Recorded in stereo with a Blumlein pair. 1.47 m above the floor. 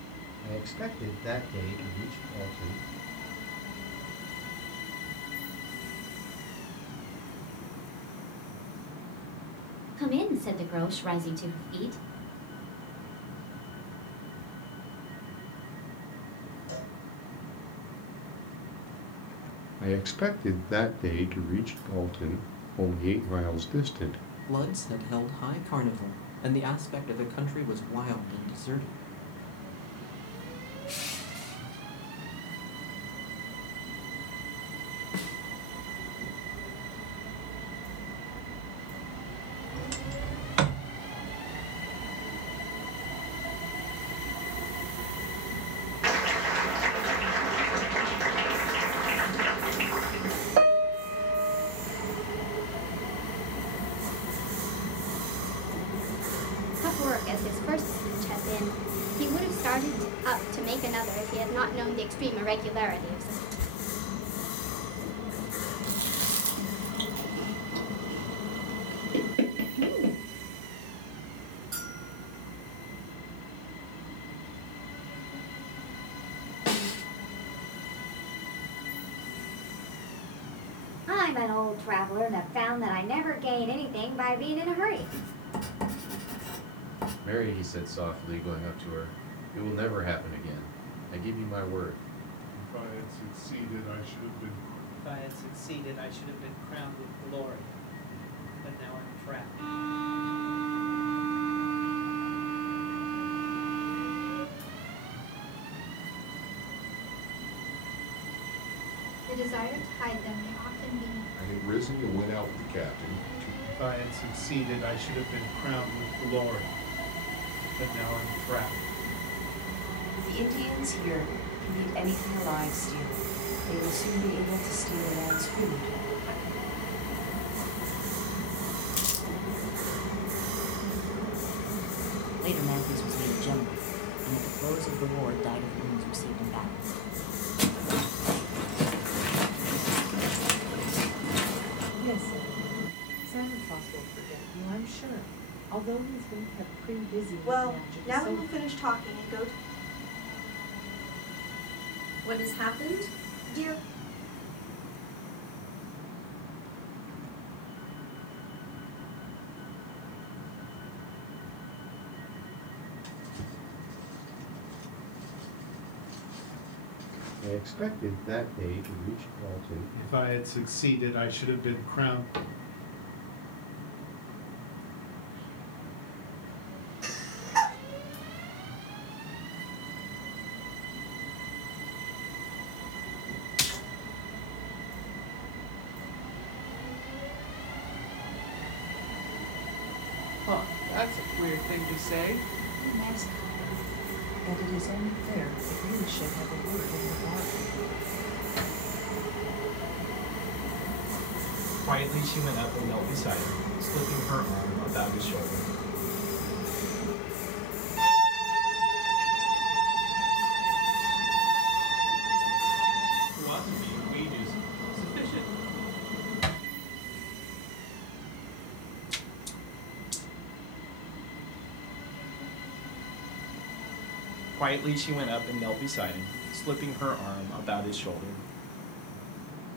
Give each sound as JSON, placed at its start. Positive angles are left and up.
{"t": 0.4, "sound": "a man speaking", "azimuth_deg": 0, "distance_m": 2.5}
{"t": 10.0, "sound": "a woman speaking", "azimuth_deg": -10, "distance_m": 1.4}
{"t": 16.7, "sound": "a cowbell", "azimuth_deg": 70, "distance_m": 0.9}
{"t": 19.8, "sound": "a man speaking", "azimuth_deg": 15, "distance_m": 0.8}
{"t": 24.5, "sound": "a man speaking", "azimuth_deg": 45, "distance_m": 0.7}
{"t": 30.9, "sound": "crushing", "azimuth_deg": 20, "distance_m": 0.8}
{"t": 35.1, "sound": "a snare drum", "azimuth_deg": 45, "distance_m": 0.6}
{"t": 39.7, "sound": "a sliding door", "azimuth_deg": -40, "distance_m": 0.6}
{"t": 46.0, "sound": "a clap", "azimuth_deg": -25, "distance_m": 1.8}
{"t": 50.6, "sound": "a piano", "azimuth_deg": -50, "distance_m": 0.8}
{"t": 56.8, "sound": "a woman speaking", "azimuth_deg": -30, "distance_m": 0.7}
{"t": 63.5, "sound": "tearing paper", "azimuth_deg": 10, "distance_m": 1.9}
{"t": 65.8, "sound": "chewing", "azimuth_deg": -65, "distance_m": 0.5}
{"t": 69.1, "sound": "knocking", "azimuth_deg": -60, "distance_m": 0.9}
{"t": 71.7, "sound": "a bell", "azimuth_deg": -35, "distance_m": 1.9}
{"t": 76.7, "sound": "a snare drum", "azimuth_deg": 45, "distance_m": 1.0}
{"t": 81.1, "sound": "a woman speaking", "azimuth_deg": -30, "distance_m": 2.0}
{"t": 85.0, "sound": "writing", "azimuth_deg": 5, "distance_m": 1.7}
{"t": 87.2, "sound": "a man speaking", "azimuth_deg": -45, "distance_m": 1.3}
{"t": 92.5, "sound": "a man speaking", "azimuth_deg": -50, "distance_m": 1.1}
{"t": 94.9, "sound": "a man speaking", "azimuth_deg": 20, "distance_m": 1.4}
{"t": 99.6, "sound": "a violin", "azimuth_deg": -30, "distance_m": 0.6}
{"t": 109.3, "sound": "a woman speaking", "azimuth_deg": 15, "distance_m": 1.6}
{"t": 111.4, "sound": "a man speaking", "azimuth_deg": 35, "distance_m": 1.1}
{"t": 113.6, "sound": "a man speaking", "azimuth_deg": -30, "distance_m": 1.4}
{"t": 120.3, "sound": "a woman speaking", "azimuth_deg": -5, "distance_m": 2.5}
{"t": 125.3, "sound": "a bell", "azimuth_deg": -65, "distance_m": 0.5}
{"t": 128.9, "sound": "crumpling", "azimuth_deg": 45, "distance_m": 0.7}
{"t": 132.4, "sound": "a man speaking", "azimuth_deg": 45, "distance_m": 0.6}
{"t": 137.6, "sound": "a rattle", "azimuth_deg": 5, "distance_m": 0.8}
{"t": 142.0, "sound": "a woman speaking", "azimuth_deg": -30, "distance_m": 1.7}
{"t": 147.4, "sound": "a woman speaking", "azimuth_deg": 5, "distance_m": 1.6}
{"t": 152.2, "sound": "a woman speaking", "azimuth_deg": -50, "distance_m": 2.5}
{"t": 163.0, "sound": "a drawer", "azimuth_deg": -70, "distance_m": 1.6}
{"t": 167.4, "sound": "a man speaking", "azimuth_deg": -25, "distance_m": 1.1}
{"t": 169.9, "sound": "a man speaking", "azimuth_deg": 70, "distance_m": 0.6}
{"t": 172.3, "sound": "a cupboard door", "azimuth_deg": -50, "distance_m": 0.8}
{"t": 177.0, "sound": "breathing", "azimuth_deg": -25, "distance_m": 1.0}
{"t": 183.6, "sound": "a splash", "azimuth_deg": 15, "distance_m": 0.6}
{"t": 190.5, "sound": "a woman speaking", "azimuth_deg": -50, "distance_m": 0.7}
{"t": 192.8, "sound": "a woman speaking", "azimuth_deg": -45, "distance_m": 1.4}
{"t": 198.6, "sound": "a thud", "azimuth_deg": -40, "distance_m": 2.5}
{"t": 201.8, "sound": "a man speaking", "azimuth_deg": -30, "distance_m": 2.5}
{"t": 208.0, "sound": "a violin", "azimuth_deg": -15, "distance_m": 1.4}
{"t": 213.4, "sound": "a man speaking", "azimuth_deg": -50, "distance_m": 1.4}
{"t": 216.4, "sound": "a thud", "azimuth_deg": 0, "distance_m": 2.5}
{"t": 219.1, "sound": "a splash", "azimuth_deg": 5, "distance_m": 0.5}
{"t": 224.6, "sound": "a man speaking", "azimuth_deg": -5, "distance_m": 0.9}